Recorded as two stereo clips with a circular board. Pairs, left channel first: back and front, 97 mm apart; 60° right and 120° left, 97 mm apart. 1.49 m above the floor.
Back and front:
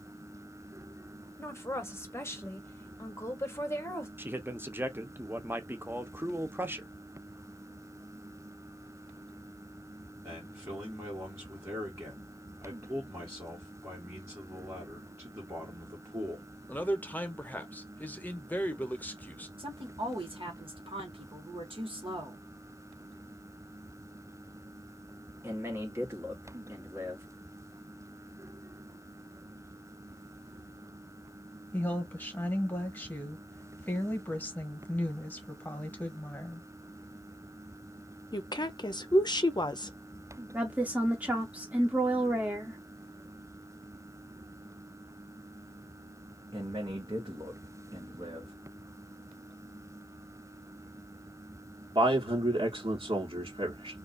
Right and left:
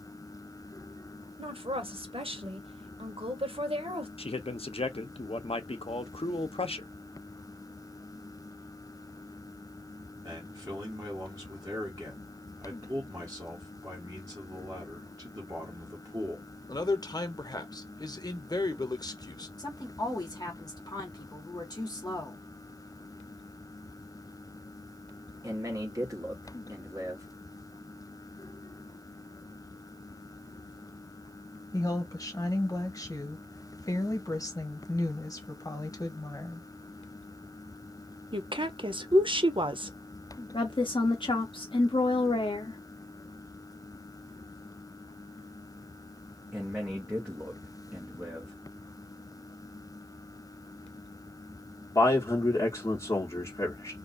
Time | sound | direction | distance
1.4 | a woman speaking | 120° left | 1.0 m
4.2 | a man speaking | 65° right | 0.6 m
10.2 | a man speaking | 60° left | 1.4 m
16.7 | a man speaking | 105° right | 0.7 m
19.6 | a woman speaking | 15° right | 1.1 m
25.4 | a man speaking | 65° left | 1.2 m
31.7 | a woman speaking | 110° right | 1.0 m
38.3 | a woman speaking | 145° left | 0.6 m
40.5 | a woman speaking | 70° right | 0.6 m
46.5 | a man speaking | 45° left | 0.9 m
52.0 | a man speaking | 5° right | 1.1 m